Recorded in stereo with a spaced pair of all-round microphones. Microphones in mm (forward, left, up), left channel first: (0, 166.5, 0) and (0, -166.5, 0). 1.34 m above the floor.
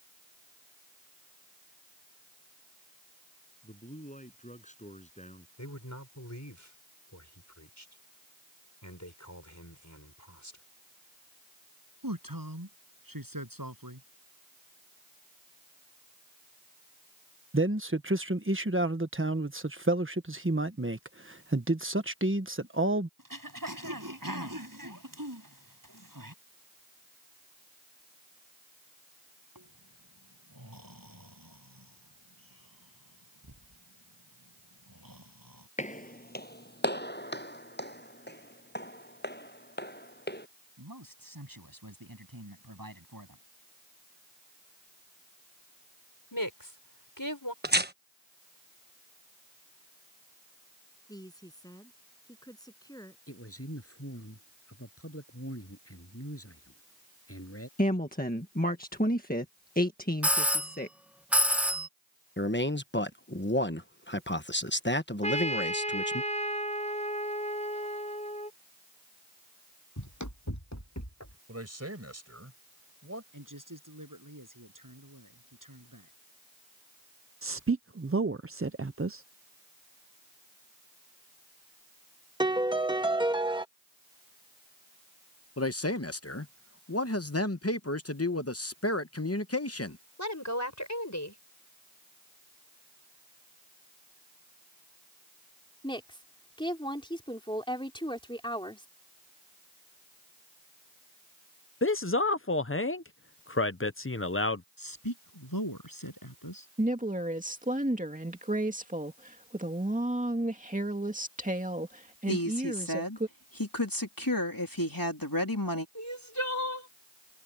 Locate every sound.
3.6 s a man speaking: 25° left (ahead or behind); by 5.5 s 20° left (ahead or behind)
5.6 s a man speaking: 55° left (ahead or behind)
12.0 s a man speaking: 85° right
17.5 s a man speaking: 35° right (ahead or behind)
23.2 s throat clearing: 75° right (ahead or behind)
29.6 s snoring: 80° right
35.8 s footsteps: 20° left (ahead or behind); by 40.4 s 30° left (ahead or behind)
40.8 s a man speaking: 90° right
46.3 s a woman speaking: 80° left
47.6 s tearing paper: 30° right (ahead or behind)
51.1 s a woman speaking: 10° left (ahead or behind)
53.3 s a man speaking: 45° left (ahead or behind)
57.8 s a woman speaking: 25° left (ahead or behind)
60.2 s a doorbell: 5° right (ahead or behind)
62.4 s a man speaking: 35° left (ahead or behind)
65.2 s a trumpet: 20° left (ahead or behind)
70.0 s running footsteps: 60° left (ahead or behind); by 71.4 s 45° left (ahead or behind)
71.5 s a man speaking: 45° right (ahead or behind)
73.3 s a man speaking: 70° right (ahead or behind)
77.4 s a woman speaking: 40° right (ahead or behind)
82.4 s a piano: 15° right (ahead or behind)
85.6 s a man speaking: 45° left (ahead or behind)
90.2 s a woman speaking: 55° left (ahead or behind)
95.8 s a woman speaking: 15° left (ahead or behind)
101.8 s a man speaking: 40° left (ahead or behind)
104.8 s a woman speaking: 85° left
106.8 s a woman speaking: 25° right (ahead or behind)
112.3 s a woman speaking: 85° left
116.0 s crying: 55° left (ahead or behind)